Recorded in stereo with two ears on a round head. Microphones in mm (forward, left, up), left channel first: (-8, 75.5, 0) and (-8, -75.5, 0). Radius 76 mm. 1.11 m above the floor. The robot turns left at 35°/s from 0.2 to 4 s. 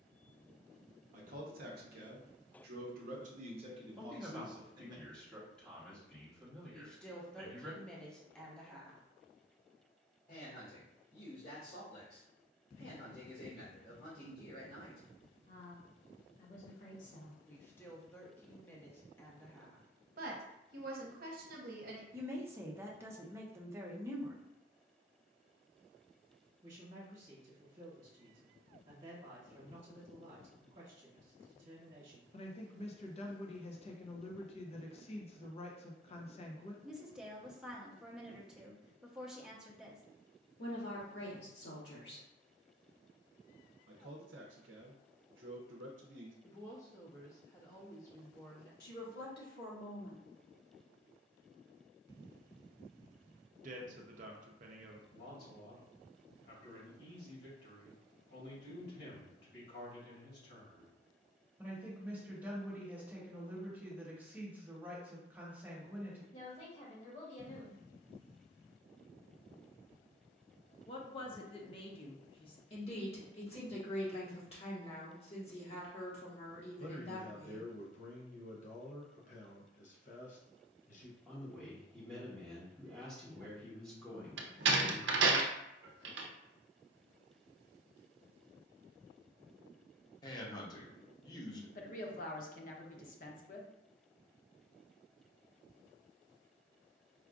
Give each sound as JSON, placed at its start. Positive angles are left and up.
{"t": 1.1, "sound": "a man speaking", "azimuth_deg": -50, "distance_m": 0.9}
{"t": 4.0, "sound": "a man speaking", "side_deg": 5, "distance_m": 0.9}
{"t": 6.7, "sound": "a woman speaking", "side_deg": 5, "distance_m": 0.7}
{"t": 10.3, "sound": "a man speaking", "side_deg": 55, "distance_m": 1.7}
{"t": 15.5, "sound": "a woman speaking", "side_deg": 50, "distance_m": 0.8}
{"t": 17.5, "sound": "a woman speaking", "side_deg": 15, "distance_m": 0.6}
{"t": 20.2, "sound": "a woman speaking", "side_deg": -60, "distance_m": 0.8}
{"t": 22.1, "sound": "a woman speaking", "side_deg": -15, "distance_m": 0.7}
{"t": 26.6, "sound": "a man speaking", "side_deg": -35, "distance_m": 1.2}
{"t": 32.3, "sound": "a woman speaking", "side_deg": 40, "distance_m": 0.7}
{"t": 36.8, "sound": "a woman speaking", "side_deg": -5, "distance_m": 0.8}
{"t": 40.6, "sound": "a woman speaking", "side_deg": 70, "distance_m": 1.9}
{"t": 43.9, "sound": "a man speaking", "side_deg": -80, "distance_m": 0.6}
{"t": 46.4, "sound": "a woman speaking", "side_deg": 20, "distance_m": 0.6}
{"t": 48.8, "sound": "a woman speaking", "side_deg": 60, "distance_m": 1.2}
{"t": 53.6, "sound": "a man speaking", "side_deg": -50, "distance_m": 0.5}
{"t": 55.1, "sound": "a man speaking", "side_deg": 65, "distance_m": 1.7}
{"t": 61.6, "sound": "a woman speaking", "side_deg": -10, "distance_m": 1.1}
{"t": 66.3, "sound": "a woman speaking", "side_deg": 40, "distance_m": 1.4}
{"t": 70.9, "sound": "a woman speaking", "side_deg": 30, "distance_m": 0.6}
{"t": 72.7, "sound": "a woman speaking", "side_deg": 40, "distance_m": 1.3}
{"t": 76.8, "sound": "a man speaking", "side_deg": 50, "distance_m": 0.7}
{"t": 81.2, "sound": "a man speaking", "side_deg": 5, "distance_m": 0.9}
{"t": 84.4, "sound": "a door slam", "side_deg": -75, "distance_m": 0.6}
{"t": 90.2, "sound": "a man speaking", "side_deg": 25, "distance_m": 0.7}
{"t": 91.8, "sound": "a woman speaking", "side_deg": 50, "distance_m": 0.7}